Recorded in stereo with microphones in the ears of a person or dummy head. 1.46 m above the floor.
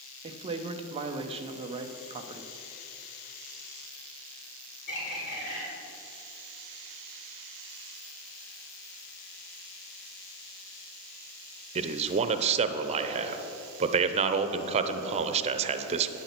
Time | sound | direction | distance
0.2 | a man speaking | 25° right (ahead or behind) | 0.8 m
4.9 | a bird | 60° left (ahead or behind) | 4 m
11.8 | a man speaking | 40° right (ahead or behind) | 0.7 m